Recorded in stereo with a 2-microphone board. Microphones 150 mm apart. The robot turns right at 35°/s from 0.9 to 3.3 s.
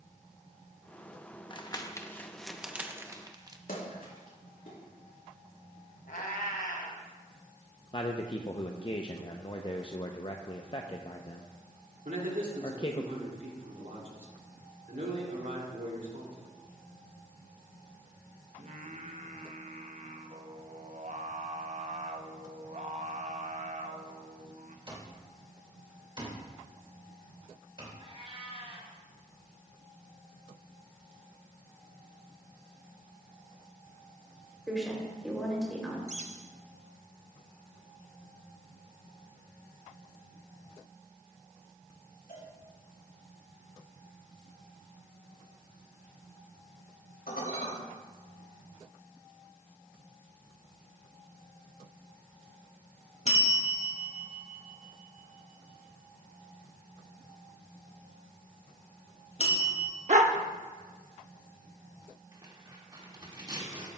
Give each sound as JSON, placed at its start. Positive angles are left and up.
{"t": 1.5, "sound": "crumpling", "side_deg": 35, "distance_m": 0.8}
{"t": 3.7, "sound": "a splash", "side_deg": 70, "distance_m": 3.5}
{"t": 6.1, "sound": "a cat meowing", "side_deg": 70, "distance_m": 1.7}
{"t": 7.9, "sound": "a man speaking", "side_deg": 35, "distance_m": 0.5}
{"t": 12.1, "sound": "a man speaking", "side_deg": -70, "distance_m": 2.5}
{"t": 18.6, "sound": "singing", "side_deg": -55, "distance_m": 0.7}
{"t": 24.9, "sound": "an alarm clock", "side_deg": -30, "distance_m": 2.0}
{"t": 28.0, "sound": "a cat meowing", "side_deg": -40, "distance_m": 2.0}
{"t": 34.7, "sound": "a woman speaking", "side_deg": 0, "distance_m": 3.0}
{"t": 36.1, "sound": "a bird", "side_deg": -50, "distance_m": 0.7}
{"t": 42.3, "sound": "a cowbell", "side_deg": 75, "distance_m": 3.5}
{"t": 47.3, "sound": "dishes clattering", "side_deg": 90, "distance_m": 3.0}
{"t": 53.2, "sound": "a bell", "side_deg": 50, "distance_m": 2.5}
{"t": 60.1, "sound": "a dog barking", "side_deg": -55, "distance_m": 0.7}
{"t": 62.3, "sound": "tearing paper", "side_deg": -30, "distance_m": 1.9}